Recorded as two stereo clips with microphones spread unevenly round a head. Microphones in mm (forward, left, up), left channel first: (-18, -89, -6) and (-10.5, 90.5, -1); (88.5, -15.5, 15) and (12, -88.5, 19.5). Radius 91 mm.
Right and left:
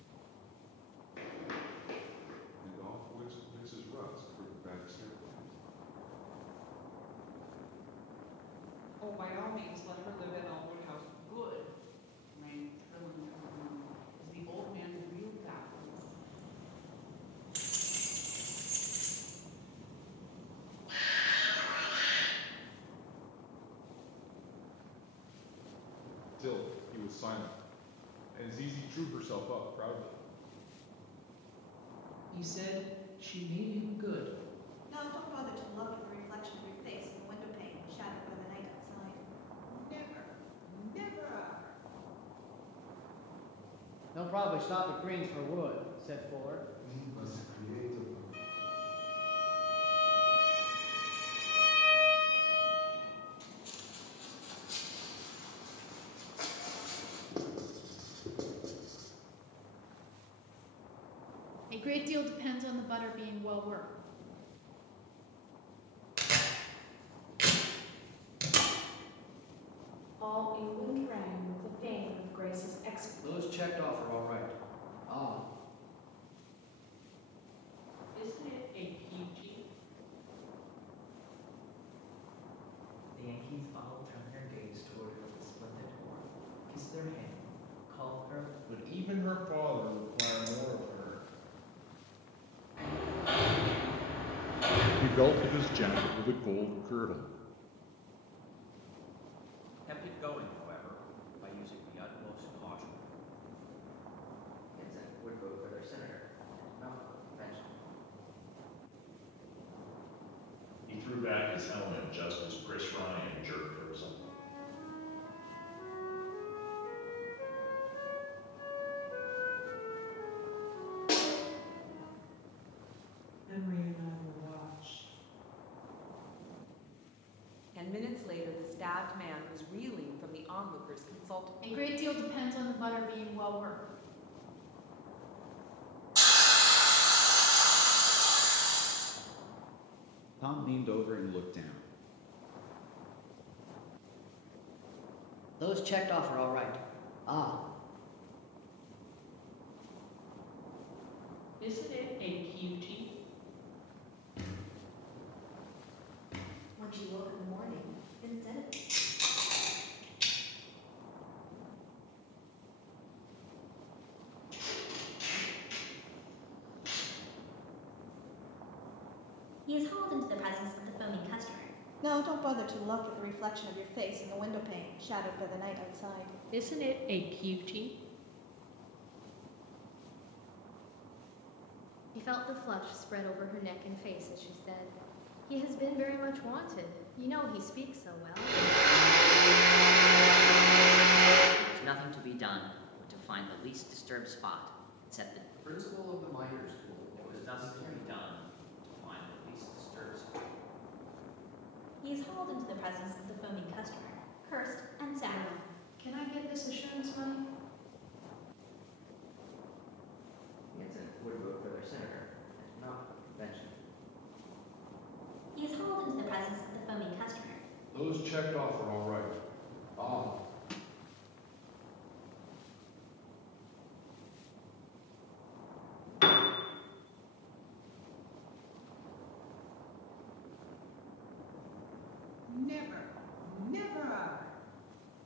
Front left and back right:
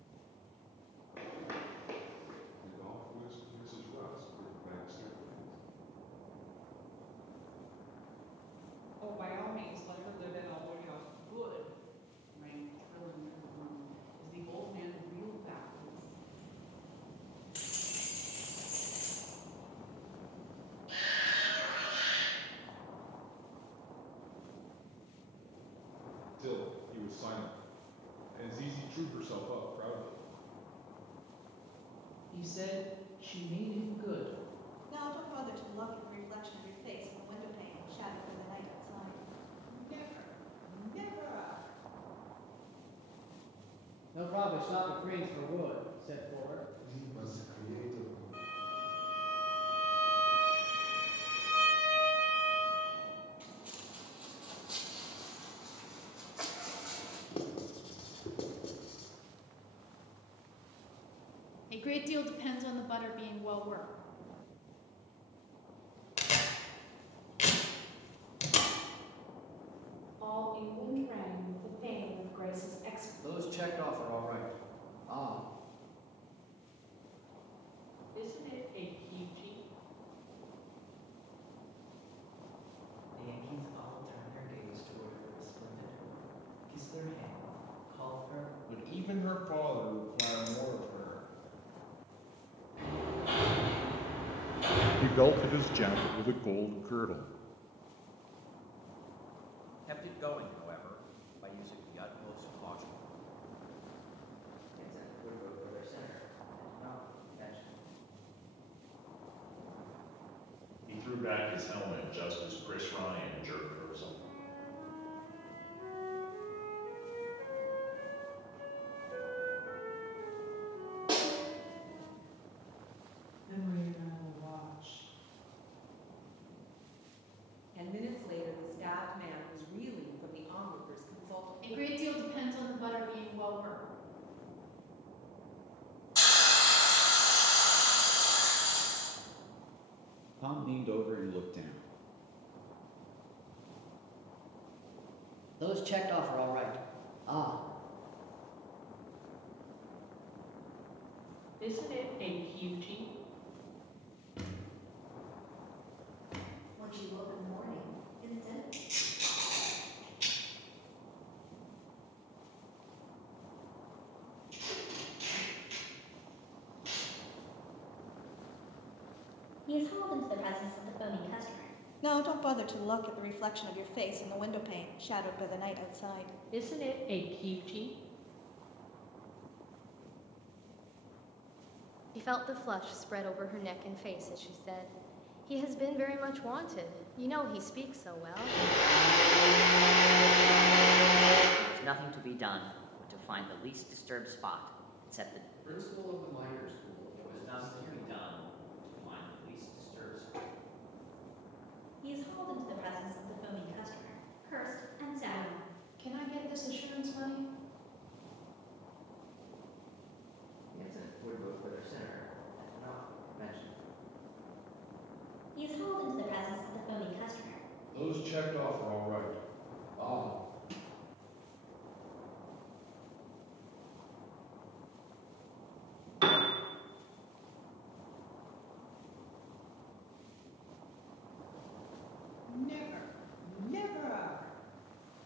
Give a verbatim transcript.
And off whips Missus Rusk for the back step length. Oh, by all means, let her live in Allwood House. Good. My thrilling company is the old man's real backwards. Still, he was silent, and Zizi drew herself up proudly. He said she made him good. Now don't bother to look at the reflection of your face in the window pane, shattered by the night outside. Never, never. They'll probably stop at Green's for wood, said Ford. He was a creative. A great deal depends on the butter being well worked. All England rang with the pain of Grace's exit. Those checked off are all right. Ah. Isn't it a peachy? The Yankees all turn their gaze toward her with a splendid horn, kiss their hand, call her. But even her father required more of her. He belted his jacket with a gold girdle. Kept it going, however, by using the utmost caution. Vincent would vote for their senator, and Malcolm mentioned him. He threw back his helmet just as Chris Ryan jerked hers off. Henry and I will watch. Ten minutes later, the stabbed man was reeling from the onlookers' consulting. A great deal depends on the butter being well worked. Tom leaned over and looked down. Those checked off are all right. Ah. Isn't it a cutie? When she woke in the morning, Vincent. He is hauled into the presence of the phoning customer. Now don't bother to look at the reflection of your face in the window pane, shadowed by the night outside. Isn't it a cutie? She felt the flush spread over her neck and face as she said, "He has been very much wanted. You know he speaks so well." There was nothing to be done but to find the least disturbed spot and set the principal of the minor school. There was nothing to be done but to find the least disturbed spot. He is hauled into the presence of the phoning customer, cursed and sad. Can I get this assurance money? Vincent would vote for their senator, and Malcolm mentioned him. He is hauled into the presence of the phoning customer. Those checked off are all right. Ah. Never, never.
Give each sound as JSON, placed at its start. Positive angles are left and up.
{"t": 1.2, "sound": "footsteps", "azimuth_deg": -70, "distance_m": 3.5}
{"t": 2.6, "sound": "a man speaking", "azimuth_deg": 170, "distance_m": 1.1}
{"t": 9.0, "sound": "a woman speaking", "azimuth_deg": -160, "distance_m": 2.0}
{"t": 11.1, "sound": "a woman speaking", "azimuth_deg": -145, "distance_m": 2.0}
{"t": 15.9, "sound": "keys jangling", "azimuth_deg": 110, "distance_m": 1.6}
{"t": 20.9, "sound": "a shout", "azimuth_deg": -115, "distance_m": 4.0}
{"t": 26.4, "sound": "a man speaking", "azimuth_deg": -145, "distance_m": 0.7}
{"t": 32.3, "sound": "a woman speaking", "azimuth_deg": 125, "distance_m": 1.5}
{"t": 34.9, "sound": "a woman speaking", "azimuth_deg": -95, "distance_m": 2.5}
{"t": 39.7, "sound": "a woman speaking", "azimuth_deg": -125, "distance_m": 2.0}
{"t": 44.1, "sound": "a man speaking", "azimuth_deg": 180, "distance_m": 0.8}
{"t": 46.8, "sound": "a man speaking", "azimuth_deg": -105, "distance_m": 4.0}
{"t": 48.3, "sound": "a violin", "azimuth_deg": -70, "distance_m": 3.5}
{"t": 53.4, "sound": "footsteps", "azimuth_deg": -95, "distance_m": 1.4}
{"t": 57.3, "sound": "writing", "azimuth_deg": 20, "distance_m": 0.9}
{"t": 61.7, "sound": "a woman speaking", "azimuth_deg": 40, "distance_m": 0.7}
{"t": 66.2, "sound": "tearing paper", "azimuth_deg": 45, "distance_m": 0.9}
{"t": 70.2, "sound": "a woman speaking", "azimuth_deg": -140, "distance_m": 4.0}
{"t": 73.2, "sound": "a man speaking", "azimuth_deg": -75, "distance_m": 2.0}
{"t": 78.1, "sound": "a woman speaking", "azimuth_deg": -75, "distance_m": 3.5}
{"t": 83.2, "sound": "a man speaking", "azimuth_deg": -130, "distance_m": 3.0}
{"t": 88.7, "sound": "a man speaking", "azimuth_deg": 40, "distance_m": 1.0}
{"t": 90.2, "sound": "scissors", "azimuth_deg": 70, "distance_m": 1.1}
{"t": 92.8, "sound": "hammering", "azimuth_deg": -175, "distance_m": 4.0}
{"t": 95.0, "sound": "a man speaking", "azimuth_deg": -20, "distance_m": 0.5}
{"t": 99.9, "sound": "a man speaking", "azimuth_deg": -15, "distance_m": 1.2}
{"t": 104.7, "sound": "a man speaking", "azimuth_deg": -175, "distance_m": 2.5}
{"t": 110.9, "sound": "a man speaking", "azimuth_deg": -90, "distance_m": 3.0}
{"t": 114.2, "sound": "a flute", "azimuth_deg": -160, "distance_m": 1.3}
{"t": 121.1, "sound": "a snare drum", "azimuth_deg": -110, "distance_m": 1.3}
{"t": 123.5, "sound": "a woman speaking", "azimuth_deg": -105, "distance_m": 3.0}
{"t": 127.8, "sound": "a woman speaking", "azimuth_deg": 175, "distance_m": 1.2}
{"t": 131.6, "sound": "a woman speaking", "azimuth_deg": -170, "distance_m": 2.0}
{"t": 136.2, "sound": "a hiss", "azimuth_deg": 50, "distance_m": 1.1}
{"t": 140.4, "sound": "a man speaking", "azimuth_deg": -125, "distance_m": 0.6}
{"t": 145.6, "sound": "a man speaking", "azimuth_deg": -145, "distance_m": 1.0}
{"t": 151.6, "sound": "a woman speaking", "azimuth_deg": -60, "distance_m": 2.5}
{"t": 154.4, "sound": "a thud", "azimuth_deg": -55, "distance_m": 1.8}
{"t": 156.8, "sound": "a woman speaking", "azimuth_deg": -125, "distance_m": 3.0}
{"t": 158.7, "sound": "tape being pulled", "azimuth_deg": 180, "distance_m": 2.5}
{"t": 164.5, "sound": "tape being pulled", "azimuth_deg": -115, "distance_m": 2.0}
{"t": 169.7, "sound": "a woman speaking", "azimuth_deg": 110, "distance_m": 1.5}
{"t": 172.0, "sound": "a woman speaking", "azimuth_deg": 20, "distance_m": 0.7}
{"t": 176.5, "sound": "a woman speaking", "azimuth_deg": 130, "distance_m": 0.6}
{"t": 182.2, "sound": "a woman speaking", "azimuth_deg": -45, "distance_m": 0.8}
{"t": 188.4, "sound": "a blender", "azimuth_deg": 110, "distance_m": 2.0}
{"t": 191.6, "sound": "a man speaking", "azimuth_deg": -65, "distance_m": 0.9}
{"t": 195.5, "sound": "a man speaking", "azimuth_deg": -165, "distance_m": 3.0}
{"t": 197.2, "sound": "a man speaking", "azimuth_deg": 175, "distance_m": 3.0}
{"t": 200.3, "sound": "tapping", "azimuth_deg": -170, "distance_m": 3.5}
{"t": 202.0, "sound": "a woman speaking", "azimuth_deg": -160, "distance_m": 1.8}
{"t": 205.2, "sound": "a woman speaking", "azimuth_deg": -100, "distance_m": 3.0}
{"t": 210.7, "sound": "a man speaking", "azimuth_deg": -145, "distance_m": 1.2}
{"t": 215.6, "sound": "a woman speaking", "azimuth_deg": 85, "distance_m": 1.3}
{"t": 217.9, "sound": "a man speaking", "azimuth_deg": -170, "distance_m": 2.5}
{"t": 220.7, "sound": "a snare drum", "azimuth_deg": 180, "distance_m": 0.6}
{"t": 226.2, "sound": "a piano", "azimuth_deg": -125, "distance_m": 1.3}
{"t": 232.5, "sound": "a woman speaking", "azimuth_deg": 70, "distance_m": 0.9}